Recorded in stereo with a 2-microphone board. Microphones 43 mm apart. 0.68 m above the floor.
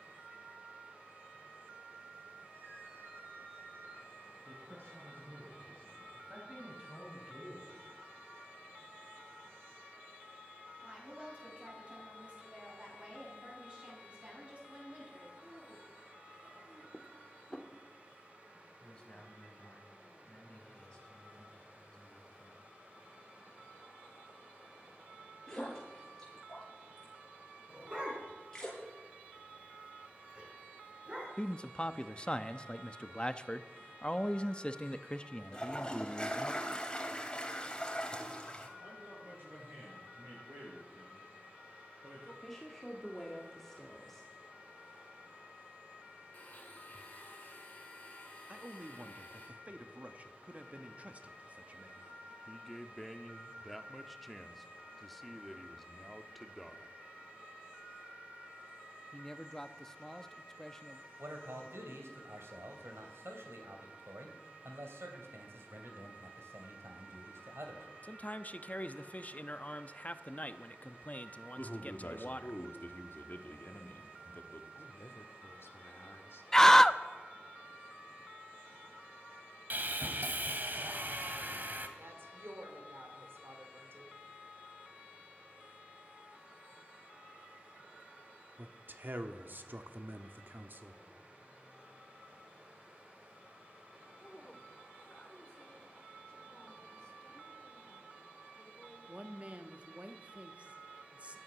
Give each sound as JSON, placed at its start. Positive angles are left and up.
{"t": 2.5, "sound": "a ringtone", "side_deg": -80, "distance_m": 10.0}
{"t": 4.5, "sound": "a woman speaking", "side_deg": -50, "distance_m": 9.5}
{"t": 6.1, "sound": "a man speaking", "side_deg": -25, "distance_m": 6.0}
{"t": 10.8, "sound": "a woman speaking", "side_deg": -25, "distance_m": 6.0}
{"t": 15.4, "sound": "a woman speaking", "side_deg": -40, "distance_m": 8.5}
{"t": 16.9, "sound": "dishes clattering", "side_deg": 10, "distance_m": 1.1}
{"t": 18.8, "sound": "a man speaking", "side_deg": 20, "distance_m": 6.0}
{"t": 25.5, "sound": "a splash", "side_deg": 15, "distance_m": 7.0}
{"t": 27.7, "sound": "a dog barking", "side_deg": -25, "distance_m": 4.0}
{"t": 31.4, "sound": "a man speaking", "side_deg": 25, "distance_m": 0.6}
{"t": 35.5, "sound": "a toilet flushing", "side_deg": 20, "distance_m": 1.9}
{"t": 38.8, "sound": "a man speaking", "side_deg": -55, "distance_m": 8.5}
{"t": 42.4, "sound": "a woman speaking", "side_deg": 5, "distance_m": 1.5}
{"t": 46.3, "sound": "a blender", "side_deg": 40, "distance_m": 3.0}
{"t": 48.5, "sound": "a man speaking", "side_deg": -35, "distance_m": 1.1}
{"t": 52.5, "sound": "a man speaking", "side_deg": 0, "distance_m": 1.1}
{"t": 59.1, "sound": "a man speaking", "side_deg": 10, "distance_m": 0.6}
{"t": 61.2, "sound": "a man speaking", "side_deg": -75, "distance_m": 2.5}
{"t": 68.0, "sound": "a man speaking", "side_deg": 35, "distance_m": 0.6}
{"t": 71.6, "sound": "a man speaking", "side_deg": 55, "distance_m": 1.6}
{"t": 74.8, "sound": "a man speaking", "side_deg": 70, "distance_m": 1.6}
{"t": 76.5, "sound": "a scream", "side_deg": 10, "distance_m": 0.5}
{"t": 79.7, "sound": "sawing", "side_deg": -50, "distance_m": 1.4}
{"t": 82.0, "sound": "a woman speaking", "side_deg": -65, "distance_m": 2.5}
{"t": 88.6, "sound": "a man speaking", "side_deg": -50, "distance_m": 1.1}
{"t": 94.2, "sound": "a woman speaking", "side_deg": 20, "distance_m": 2.0}
{"t": 99.1, "sound": "a woman speaking", "side_deg": -30, "distance_m": 1.1}